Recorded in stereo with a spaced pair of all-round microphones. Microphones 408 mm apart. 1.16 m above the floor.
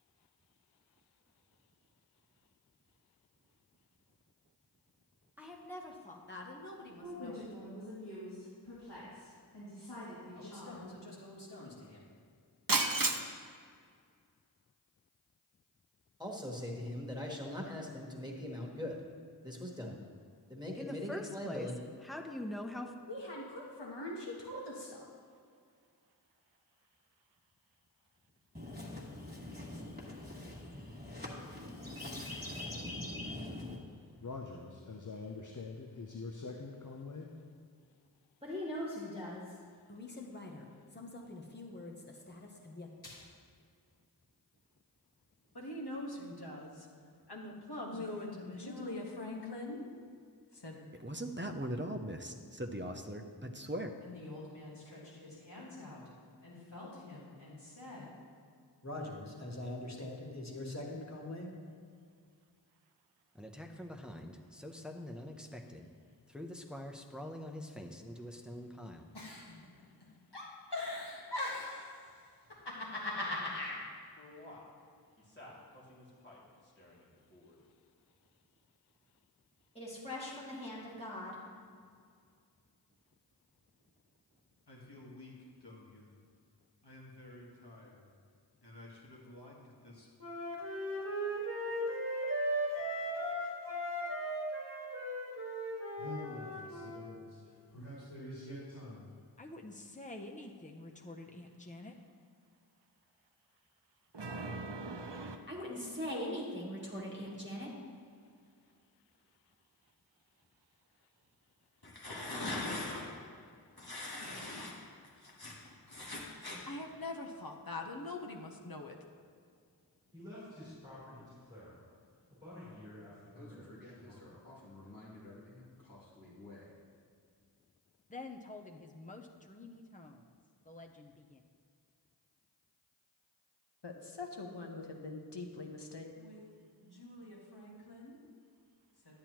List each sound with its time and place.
5.4 s a woman speaking: 5° right (ahead or behind), 1.1 m; by 7.5 s 65° left (ahead or behind), 1.1 m
7.0 s a woman speaking: 75° left (ahead or behind), 3 m
10.3 s a man speaking: 80° left, 2 m
12.7 s breaking glass: 55° right (ahead or behind), 0.5 m
16.2 s a man speaking: 10° right (ahead or behind), 1.2 m
20.8 s a woman speaking: centre (ahead or behind), 0.6 m
23.1 s a woman speaking: 85° left, 1.2 m
28.6 s a bird: 25° right (ahead or behind), 1.2 m
34.2 s a man speaking: 50° left (ahead or behind), 0.6 m
38.4 s a woman speaking: 15° right (ahead or behind), 0.9 m
39.9 s a woman speaking: 25° left (ahead or behind), 0.8 m
43.0 s a splash: 60° left (ahead or behind), 2 m
45.5 s a woman speaking: 65° left (ahead or behind), 1.5 m
47.9 s a woman speaking: 75° left (ahead or behind), 1.2 m
50.9 s a man speaking: 30° right (ahead or behind), 0.5 m
54.0 s a woman speaking: 80° left, 3.5 m
58.8 s a man speaking: 40° left (ahead or behind), 1.3 m
63.4 s a man speaking: centre (ahead or behind), 0.6 m
69.2 s a giggle: 75° left (ahead or behind), 1.6 m
74.2 s a man speaking: 25° left (ahead or behind), 2 m
79.8 s a woman speaking: 15° left (ahead or behind), 2.5 m
84.7 s a man speaking: 70° left (ahead or behind), 1.6 m
90.2 s a flute: 30° right (ahead or behind), 1.8 m
96.0 s a man speaking: 70° left (ahead or behind), 2.5 m
99.4 s a woman speaking: 20° left (ahead or behind), 0.5 m
104.1 s a chime: 80° right, 0.6 m
105.5 s a woman speaking: 25° right (ahead or behind), 1.6 m
111.8 s tearing paper: 60° left (ahead or behind), 1.3 m
116.7 s a woman speaking: 60° left (ahead or behind), 0.8 m
120.1 s a man speaking: 10° right (ahead or behind), 3.5 m
123.3 s a man speaking: 55° left (ahead or behind), 2.5 m
128.1 s a woman speaking: 20° left (ahead or behind), 0.5 m
133.8 s a woman speaking: 80° left, 0.9 m
136.2 s a woman speaking: 65° left (ahead or behind), 1.8 m